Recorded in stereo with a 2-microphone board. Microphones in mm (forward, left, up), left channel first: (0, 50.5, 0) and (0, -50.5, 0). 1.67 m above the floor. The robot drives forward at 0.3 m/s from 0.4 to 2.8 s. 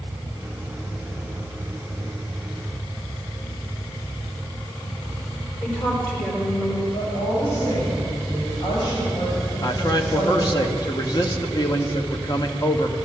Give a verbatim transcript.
They talk together really. But all the same, we must try for her sake to resist the feelings that were coming over her.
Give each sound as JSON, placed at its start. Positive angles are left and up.
{"t": 5.6, "sound": "a woman speaking", "side_deg": 25, "distance_m": 5.0}
{"t": 6.9, "sound": "a woman speaking", "side_deg": 85, "distance_m": 7.5}
{"t": 9.6, "sound": "a man speaking", "side_deg": 45, "distance_m": 1.4}